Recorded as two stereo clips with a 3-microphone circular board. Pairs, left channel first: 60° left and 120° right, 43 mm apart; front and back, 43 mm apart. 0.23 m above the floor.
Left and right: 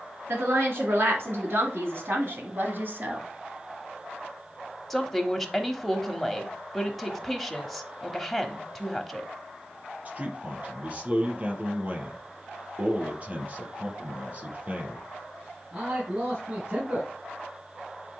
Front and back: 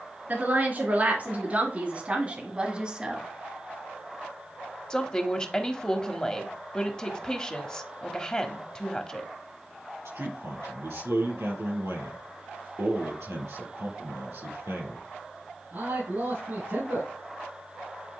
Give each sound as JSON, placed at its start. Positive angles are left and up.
{"t": 0.3, "sound": "a woman speaking", "azimuth_deg": -135, "distance_m": 2.5}
{"t": 4.9, "sound": "a woman speaking", "azimuth_deg": -20, "distance_m": 0.9}
{"t": 10.1, "sound": "a man speaking", "azimuth_deg": -175, "distance_m": 5.0}
{"t": 15.7, "sound": "a man speaking", "azimuth_deg": -170, "distance_m": 3.5}